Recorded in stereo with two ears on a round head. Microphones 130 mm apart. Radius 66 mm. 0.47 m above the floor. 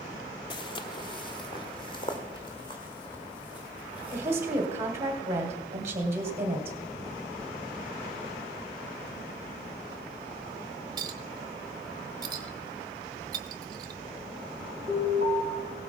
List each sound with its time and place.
0.5 s footsteps: 35° left (ahead or behind), 0.8 m
4.1 s a woman speaking: 15° right (ahead or behind), 2.0 m
11.0 s a clink: 30° right (ahead or behind), 1.0 m
14.9 s an alarm: 70° left (ahead or behind), 5 m